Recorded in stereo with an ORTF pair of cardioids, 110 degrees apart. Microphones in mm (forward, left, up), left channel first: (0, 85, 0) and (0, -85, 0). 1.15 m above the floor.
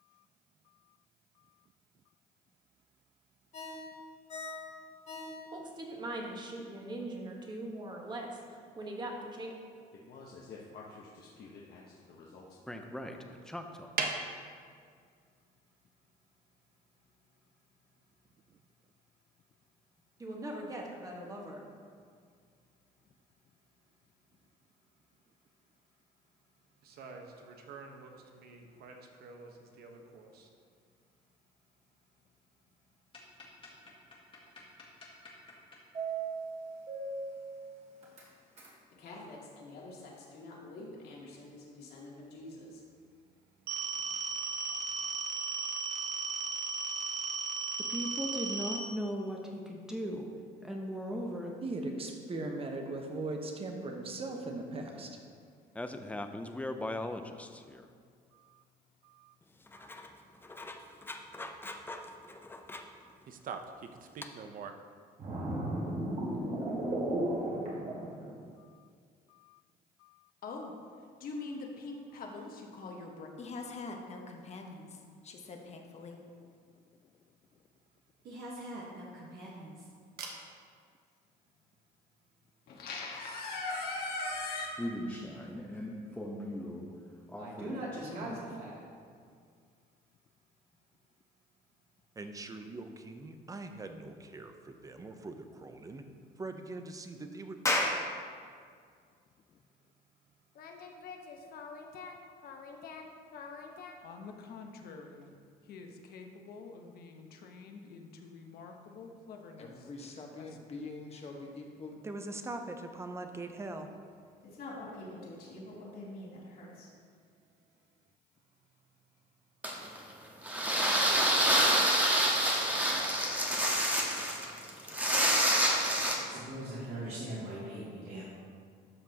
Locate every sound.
3.5 s a ringtone: 45° left, 1.8 m
5.5 s a woman speaking: 25° right, 1.4 m
9.9 s a man speaking: 65° left, 1.0 m
12.7 s a man speaking: 5° left, 0.7 m
14.0 s a snare drum: 55° right, 0.9 m
20.2 s a woman speaking: 20° right, 1.4 m
26.8 s a man speaking: 70° right, 1.2 m
33.1 s ticking: 30° left, 1.7 m
35.9 s a chime: 40° right, 2.5 m
38.9 s a woman speaking: 65° left, 2.5 m
43.7 s a phone ringing: 65° right, 1.1 m
47.8 s a woman speaking: 5° right, 0.8 m
51.6 s a woman speaking: 35° right, 1.1 m
55.8 s a man speaking: 5° left, 0.5 m
59.4 s writing: 10° left, 0.6 m
63.3 s a man speaking: 55° right, 0.7 m
65.2 s a splash: 55° right, 2.5 m
70.4 s a woman speaking: 60° left, 1.4 m
73.4 s a woman speaking: 40° left, 1.1 m
78.2 s a woman speaking: 70° right, 1.3 m
80.2 s a camera shutter: 70° right, 1.2 m
82.7 s a squeak: 65° left, 1.5 m
84.8 s a man speaking: 5° left, 1.0 m
87.4 s a man speaking: 60° right, 2.5 m
92.2 s a man speaking: 20° right, 0.6 m
97.7 s a clap: 15° left, 1.3 m
100.5 s singing: 65° left, 0.9 m
104.0 s a woman speaking: 65° left, 1.0 m
109.6 s a man speaking: 35° left, 1.3 m
112.0 s a woman speaking: 15° right, 0.6 m
114.4 s a woman speaking: 60° left, 3 m
119.6 s crumpling: 10° right, 1.2 m
126.3 s a man speaking: 65° right, 2.5 m